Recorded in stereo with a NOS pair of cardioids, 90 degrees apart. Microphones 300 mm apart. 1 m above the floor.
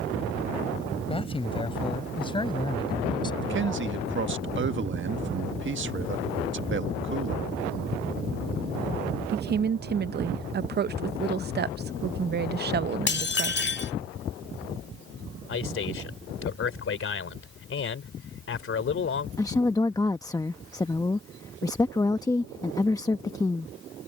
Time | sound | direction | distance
1.1 | a man speaking | 20° left | ?
3.4 | a man speaking | 40° right | ?
9.3 | a woman speaking | 35° right | ?
13.1 | dishes clattering | 35° left | ?
15.5 | a man speaking | 45° left | ?
19.4 | a woman speaking | 10° left | ?